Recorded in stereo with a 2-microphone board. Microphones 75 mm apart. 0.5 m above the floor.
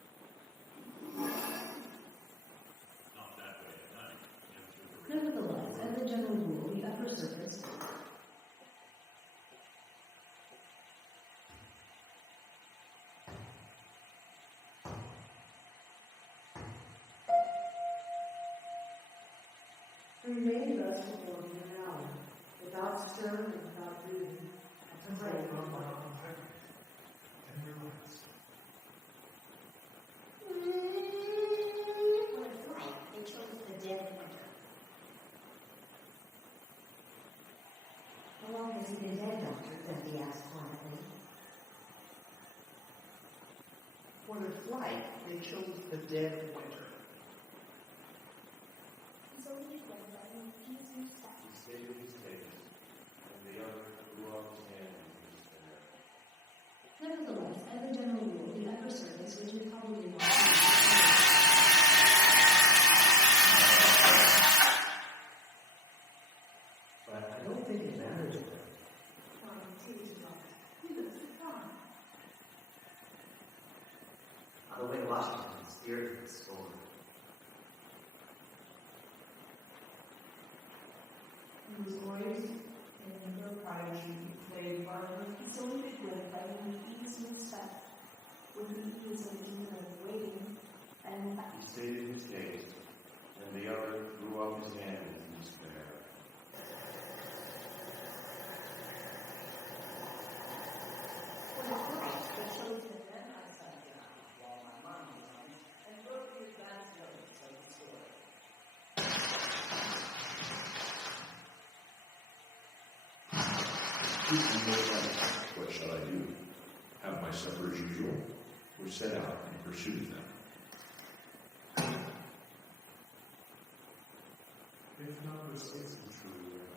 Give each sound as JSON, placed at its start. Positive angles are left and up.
{"t": 0.7, "sound": "a zipper", "side_deg": -40, "distance_m": 0.6}
{"t": 3.1, "sound": "a man speaking", "side_deg": 5, "distance_m": 0.8}
{"t": 5.1, "sound": "a woman speaking", "side_deg": -20, "distance_m": 0.7}
{"t": 7.6, "sound": "knocking", "side_deg": -25, "distance_m": 1.2}
{"t": 11.5, "sound": "a thud", "side_deg": 55, "distance_m": 1.5}
{"t": 17.3, "sound": "a piano", "side_deg": 5, "distance_m": 0.7}
{"t": 20.2, "sound": "a woman speaking", "side_deg": -30, "distance_m": 1.2}
{"t": 25.0, "sound": "a man speaking", "side_deg": 45, "distance_m": 1.7}
{"t": 30.4, "sound": "singing", "side_deg": -60, "distance_m": 0.9}
{"t": 32.3, "sound": "a woman speaking", "side_deg": 5, "distance_m": 0.9}
{"t": 38.4, "sound": "a woman speaking", "side_deg": 30, "distance_m": 1.8}
{"t": 44.3, "sound": "a woman speaking", "side_deg": 15, "distance_m": 0.9}
{"t": 49.3, "sound": "a woman speaking", "side_deg": 30, "distance_m": 1.7}
{"t": 51.4, "sound": "a man speaking", "side_deg": 10, "distance_m": 1.7}
{"t": 57.0, "sound": "a woman speaking", "side_deg": 5, "distance_m": 1.3}
{"t": 60.2, "sound": "a drill", "side_deg": 10, "distance_m": 0.8}
{"t": 67.1, "sound": "a man speaking", "side_deg": 25, "distance_m": 1.2}
{"t": 69.4, "sound": "a woman speaking", "side_deg": -45, "distance_m": 1.2}
{"t": 74.7, "sound": "a man speaking", "side_deg": 0, "distance_m": 1.5}
{"t": 81.7, "sound": "a woman speaking", "side_deg": 25, "distance_m": 1.4}
{"t": 85.4, "sound": "a woman speaking", "side_deg": -25, "distance_m": 0.7}
{"t": 91.5, "sound": "a man speaking", "side_deg": -15, "distance_m": 0.7}
{"t": 96.5, "sound": "boiling", "side_deg": -40, "distance_m": 1.0}
{"t": 101.6, "sound": "a woman speaking", "side_deg": -5, "distance_m": 1.2}
{"t": 103.0, "sound": "a man speaking", "side_deg": 35, "distance_m": 1.3}
{"t": 109.0, "sound": "crumpling", "side_deg": 15, "distance_m": 0.7}
{"t": 114.3, "sound": "a man speaking", "side_deg": 0, "distance_m": 0.6}
{"t": 120.7, "sound": "a rattle", "side_deg": -70, "distance_m": 0.5}
{"t": 125.0, "sound": "a man speaking", "side_deg": 35, "distance_m": 0.8}